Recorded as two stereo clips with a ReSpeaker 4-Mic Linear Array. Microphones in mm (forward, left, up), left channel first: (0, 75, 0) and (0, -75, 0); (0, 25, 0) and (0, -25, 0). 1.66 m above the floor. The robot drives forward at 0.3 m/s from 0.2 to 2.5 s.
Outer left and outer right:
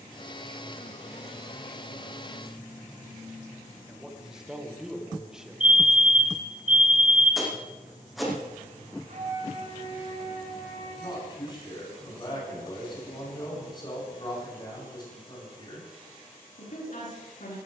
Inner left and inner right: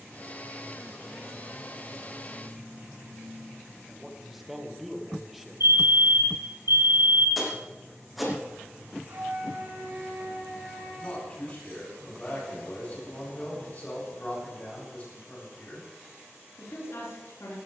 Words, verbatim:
And what does the skull do aboard the ship? Not too sure. The back of the way, so the one go itself dropping down just in front of here. Is this us?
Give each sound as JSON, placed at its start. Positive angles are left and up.
{"t": 3.9, "sound": "a man speaking", "side_deg": -5, "distance_m": 1.8}
{"t": 5.6, "sound": "a fire alarm", "side_deg": -70, "distance_m": 2.5}
{"t": 7.4, "sound": "footsteps", "side_deg": 0, "distance_m": 4.0}
{"t": 9.1, "sound": "a flute", "side_deg": -60, "distance_m": 5.0}
{"t": 11.0, "sound": "a man speaking", "side_deg": 30, "distance_m": 8.5}
{"t": 16.6, "sound": "a woman speaking", "side_deg": 65, "distance_m": 5.0}